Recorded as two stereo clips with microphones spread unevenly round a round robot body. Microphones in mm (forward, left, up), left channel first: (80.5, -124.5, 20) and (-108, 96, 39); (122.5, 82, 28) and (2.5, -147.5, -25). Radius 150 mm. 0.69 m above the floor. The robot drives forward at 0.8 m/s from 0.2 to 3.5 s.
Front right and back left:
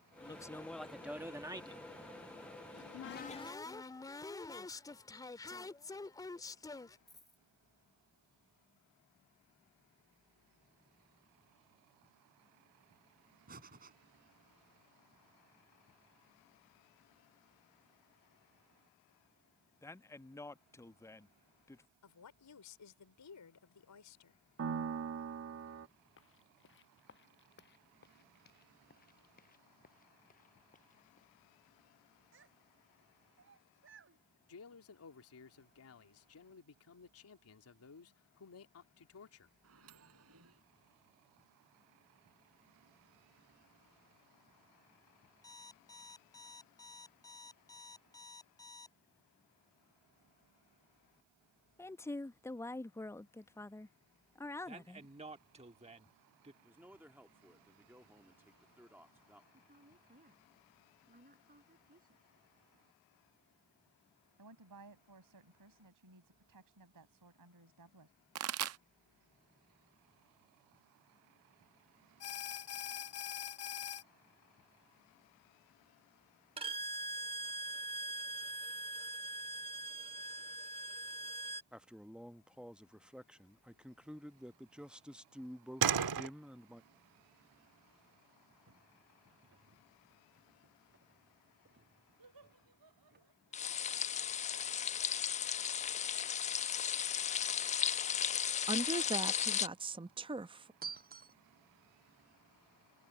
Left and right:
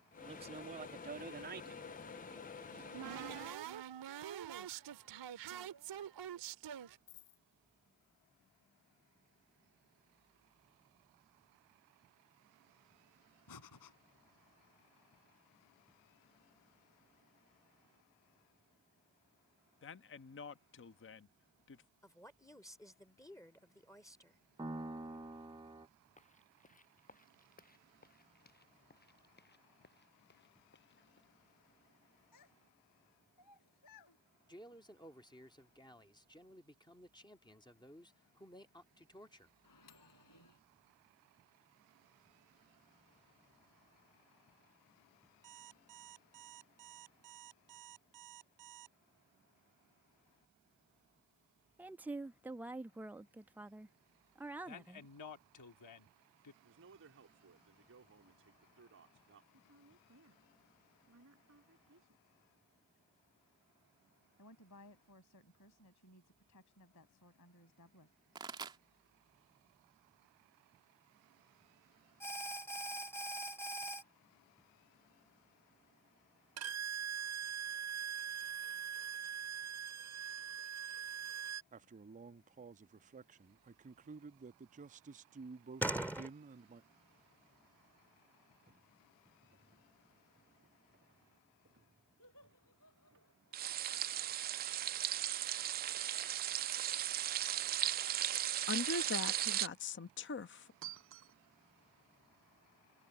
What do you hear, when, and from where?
0.2 s a man speaking: 100° right; by 1.9 s 155° right
2.7 s a cupboard door: 80° right; by 7.0 s 130° right
7.1 s a dropped coin: 40° left
13.5 s breathing: 70° left
19.8 s a man speaking: 25° left
22.0 s a woman speaking: 20° right
24.6 s a piano: 175° left
26.2 s footsteps: straight ahead; by 31.3 s 15° left
32.3 s a child speaking: 80° left
34.5 s a man speaking: 15° right
39.6 s a microwave: 85° left
45.4 s an alarm clock: 130° right
51.8 s a woman speaking: 100° right
54.7 s a man speaking: 60° left
56.6 s a man speaking: 145° right
59.5 s a woman speaking: 170° right
64.4 s a woman speaking: 105° left
68.3 s a pop: 170° left
72.2 s an alarm: 25° right
76.6 s a violin: 155° right
81.7 s a man speaking: 140° right
85.8 s a door slam: 150° left
88.7 s footsteps: 175° left; by 93.2 s 170° right
92.2 s laughter: 110° left
93.5 s frying: 105° right
98.7 s a woman speaking: 70° left
100.8 s breaking glass: 170° right